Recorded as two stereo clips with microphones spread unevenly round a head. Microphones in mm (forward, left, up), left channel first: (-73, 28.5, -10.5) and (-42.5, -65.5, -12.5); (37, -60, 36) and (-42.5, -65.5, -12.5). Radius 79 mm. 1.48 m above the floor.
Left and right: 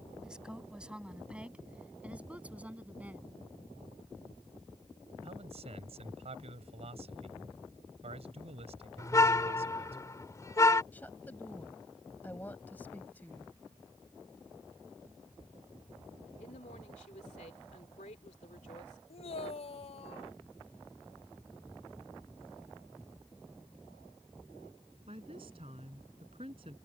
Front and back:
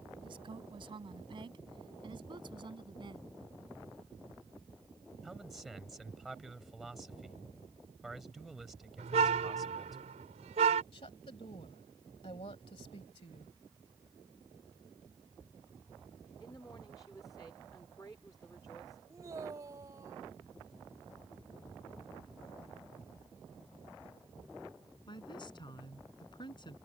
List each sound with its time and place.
0.2 s a woman speaking: 155° right; by 3.3 s 145° right
5.2 s a man speaking: 85° right
9.0 s a car horn: 165° left
10.9 s a woman speaking: 30° left
16.4 s a woman speaking: 75° left
19.1 s a man speaking: 130° left
25.1 s a woman speaking: 15° right